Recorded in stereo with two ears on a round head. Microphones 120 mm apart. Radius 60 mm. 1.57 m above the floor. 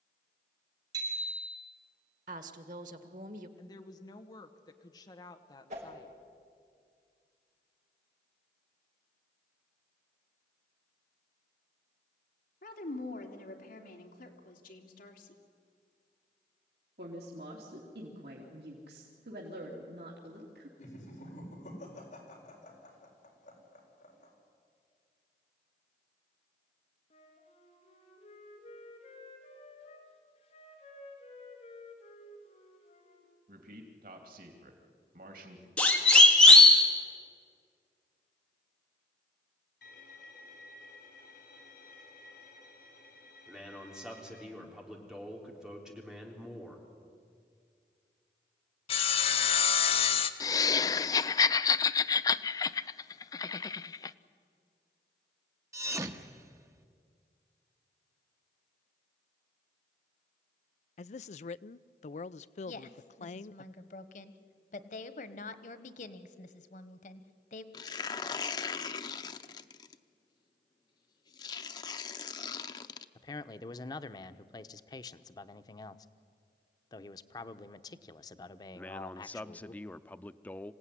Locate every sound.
0.9 s a bicycle bell: 30° right (ahead or behind), 6.5 m
2.3 s a woman speaking: 60° right (ahead or behind), 1.8 m
3.6 s a woman speaking: 30° left (ahead or behind), 1.3 m
5.7 s a whoosh: 55° right (ahead or behind), 5.5 m
12.6 s a woman speaking: 75° left (ahead or behind), 3 m
17.0 s a woman speaking: 85° right, 3 m
20.8 s laughter: 55° left (ahead or behind), 7 m
27.1 s a flute: 45° left (ahead or behind), 4 m
33.5 s a man speaking: 70° right (ahead or behind), 3 m
35.8 s a siren: 10° left (ahead or behind), 2.5 m; by 36.9 s 5° left (ahead or behind), 3 m
39.8 s a violin: 80° left, 4.5 m
43.5 s a man speaking: 5° right (ahead or behind), 3.5 m
48.9 s sawing: 45° left (ahead or behind), 1.1 m
50.4 s laughter: 25° left (ahead or behind), 0.6 m
55.7 s a thud: 20° right (ahead or behind), 1.0 m
61.0 s a man speaking: 55° left (ahead or behind), 0.5 m
62.7 s a woman speaking: 60° left (ahead or behind), 1.3 m
67.7 s tearing paper: 30° left (ahead or behind), 0.7 m
73.2 s a man speaking: 30° left (ahead or behind), 0.8 m
78.7 s a man speaking: 10° left (ahead or behind), 0.6 m